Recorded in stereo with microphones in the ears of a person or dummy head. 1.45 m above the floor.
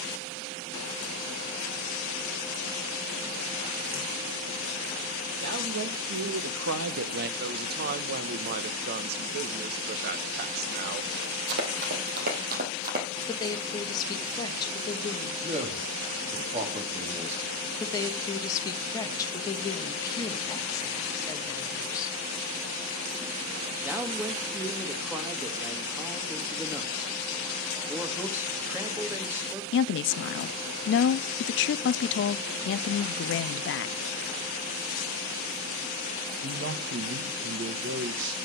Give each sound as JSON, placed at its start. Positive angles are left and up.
{"t": 5.4, "sound": "a man speaking", "side_deg": -60, "distance_m": 2.5}
{"t": 7.4, "sound": "a man speaking", "side_deg": -50, "distance_m": 1.0}
{"t": 11.5, "sound": "running footsteps", "side_deg": -60, "distance_m": 3.0}
{"t": 13.3, "sound": "a woman speaking", "side_deg": 25, "distance_m": 2.5}
{"t": 15.4, "sound": "a man speaking", "side_deg": -35, "distance_m": 3.5}
{"t": 17.8, "sound": "a woman speaking", "side_deg": 20, "distance_m": 1.7}
{"t": 23.8, "sound": "a man speaking", "side_deg": -10, "distance_m": 2.0}
{"t": 29.7, "sound": "a woman speaking", "side_deg": 60, "distance_m": 0.6}
{"t": 36.4, "sound": "a man speaking", "side_deg": -60, "distance_m": 1.7}